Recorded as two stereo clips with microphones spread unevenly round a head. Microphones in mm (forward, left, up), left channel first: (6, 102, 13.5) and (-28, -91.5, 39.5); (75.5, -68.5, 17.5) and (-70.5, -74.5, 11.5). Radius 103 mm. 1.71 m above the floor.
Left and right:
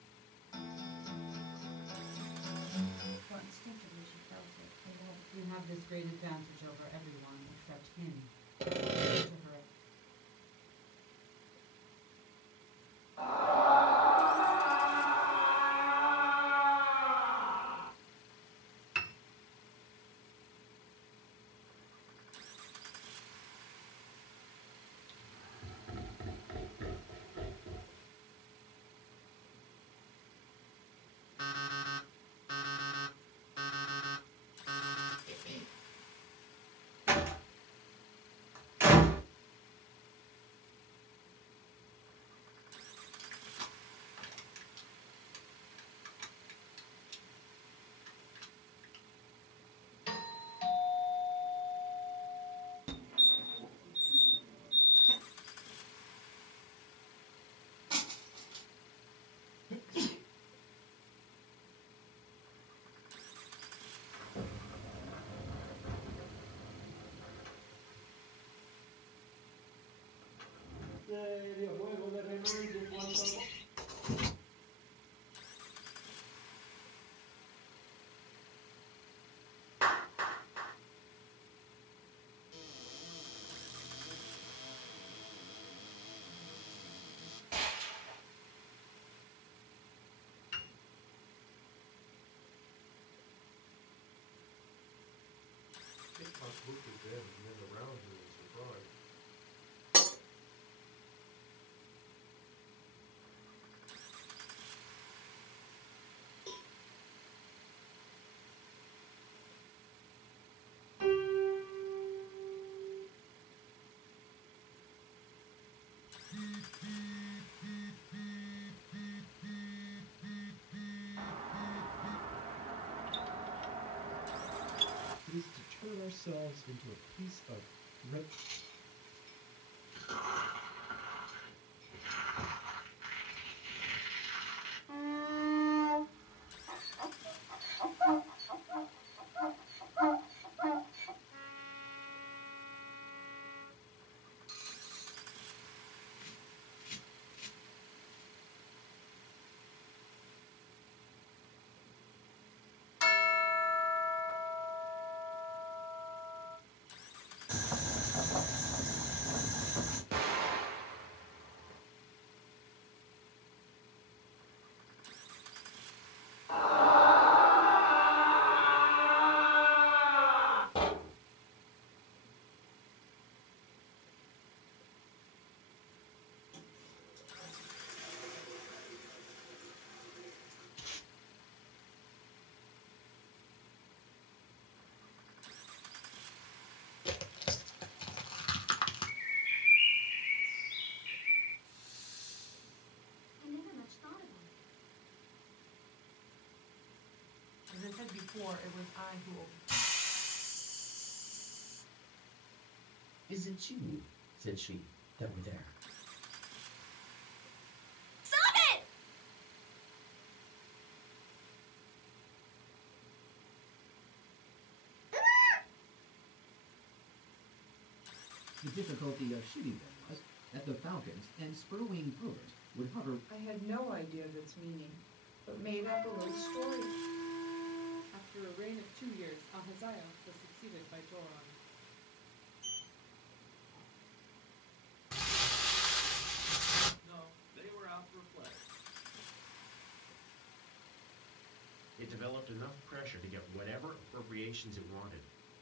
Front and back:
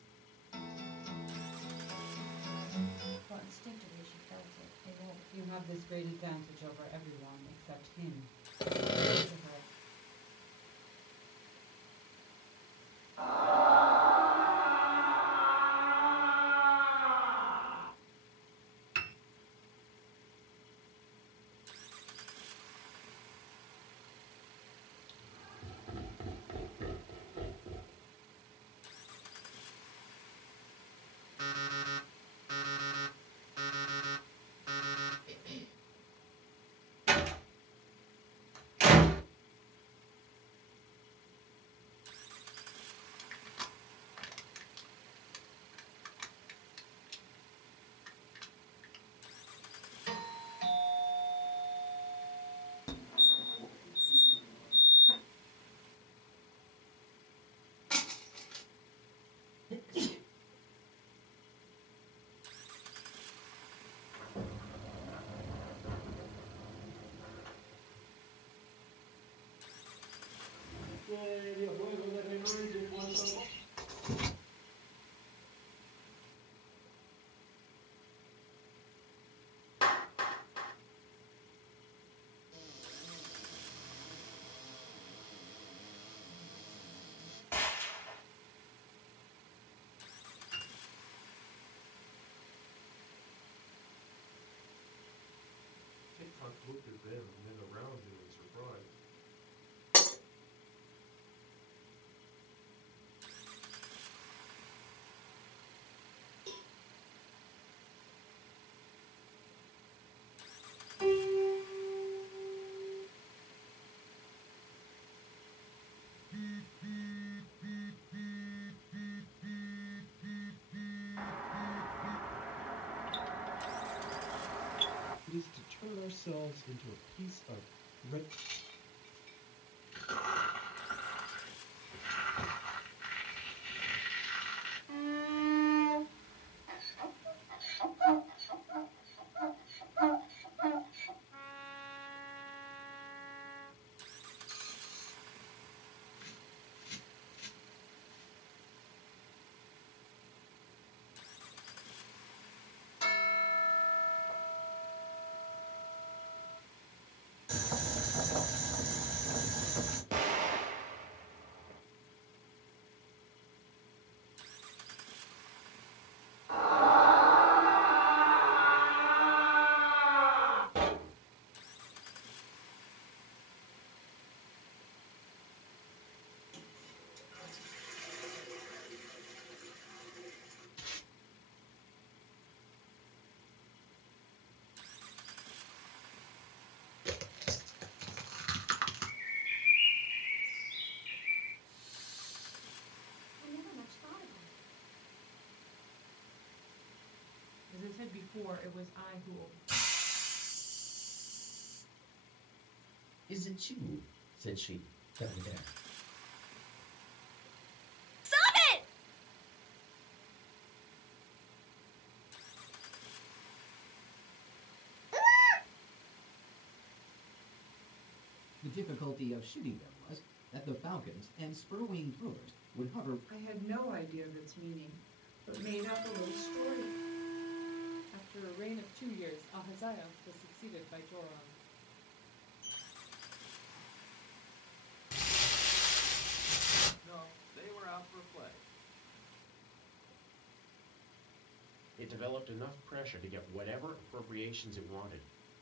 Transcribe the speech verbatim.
So instinctively she felt it. They read. You have this great advantage over everyone except him. To her. Tick-Tock looked at them and then around her in surprise. Is to turn ourselves into a piece of red. As I said before, it was I who opened. Is it you, said she, that were there? Stop it! The difficulty of shooting them was that the falcons and spur-winged rovers would hover. I had no idea of its meaning, but made up a little story. After a reign of two years, Ahaziah was succeeded by Joram. No, they were out for a play. It developed enough pressure to get whatever appropriations it wanted.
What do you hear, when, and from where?
0.5 s a guitar: 5° left, 1.2 m
3.3 s a woman speaking: 135° right, 1.5 m
5.3 s a woman speaking: 130° right, 1.4 m
8.6 s sawing: 50° right, 0.5 m
13.2 s a scream: 140° left, 1.6 m
18.9 s a piano: 175° left, 0.6 m
25.1 s laughter: 130° right, 1.2 m
31.4 s an alarm clock: 140° left, 1.3 m
35.3 s a cough: 140° left, 0.7 m
37.1 s a door slam: 165° right, 0.7 m
43.2 s crushing: 80° right, 1.4 m
50.1 s a doorbell: 145° left, 1.5 m
52.9 s a fire alarm: 55° right, 0.8 m
57.9 s breaking glass: 75° right, 0.9 m
59.7 s a sneeze: 115° left, 1.2 m
64.1 s a sliding door: 70° left, 1.4 m
71.1 s laughter: 150° right, 0.5 m
72.4 s a bird: 70° left, 2.0 m
73.8 s writing: 90° left, 1.8 m
79.8 s a clap: 35° right, 0.9 m
82.5 s a cupboard door: 55° left, 0.9 m
87.5 s a gunshot: 65° right, 0.9 m
90.5 s a piano: 115° left, 1.1 m
96.1 s a man speaking: 140° left, 1.6 m
99.9 s breaking glass: 50° right, 0.9 m
106.5 s a cowbell: 150° left, 1.6 m
111.0 s a piano: 135° right, 2 m
116.0 s a phone buzzing: 70° left, 1.9 m
121.2 s a doorbell: 115° right, 0.6 m
125.3 s a man speaking: 45° right, 1.0 m
128.3 s a crack: 70° right, 1.5 m
134.9 s a shout: 170° right, 1.0 m
141.3 s a trumpet: 150° left, 1.6 m
144.5 s a dropped coin: 125° right, 1.4 m
146.2 s a bird: 25° left, 0.6 m
153.0 s a bell: 65° left, 0.7 m
157.5 s boiling: 165° right, 1.8 m
160.1 s an explosion: 140° right, 0.8 m
166.5 s a scream: 145° left, 1.4 m
170.8 s knocking: 150° left, 0.6 m
176.5 s a toilet flushing: 145° right, 1.3 m
180.8 s tape being pulled: 30° left, 0.9 m
187.1 s tearing paper: 145° left, 0.6 m
189.1 s a bird: 25° left, 0.5 m
191.7 s a hiss: 100° left, 1.6 m
193.4 s a woman speaking: 115° left, 1.2 m
197.7 s a woman speaking: 165° left, 1.3 m
199.7 s a hiss: 135° left, 1.9 m
203.3 s a man speaking: 45° right, 1.2 m
208.2 s a shout: 90° right, 0.7 m
215.1 s a baby crying: 120° right, 0.7 m
218.6 s a man speaking: 45° right, 1.3 m
223.3 s a woman speaking: 155° left, 1.4 m
225.8 s a flute: 125° left, 1.4 m
228.1 s a woman speaking: 40° right, 0.6 m
232.6 s a sliding door: 30° right, 0.8 m
235.1 s crumpling: 10° right, 0.6 m
237.0 s a man speaking: 65° right, 0.9 m
242.0 s a man speaking: 120° right, 1.0 m